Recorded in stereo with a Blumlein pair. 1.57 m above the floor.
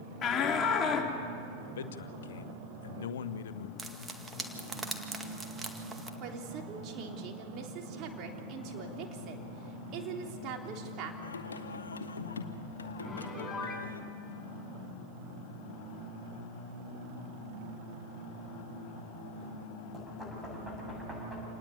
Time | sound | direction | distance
0.2 | a shout | 25° left | 3.5 m
1.8 | a man speaking | 60° left | 1.3 m
3.8 | frying | 10° right | 2 m
6.2 | a woman speaking | 35° right | 3.5 m
11.2 | singing | 70° left | 1.2 m
13.0 | a piano | 5° left | 4.5 m
19.9 | knocking | 5° right | 7.5 m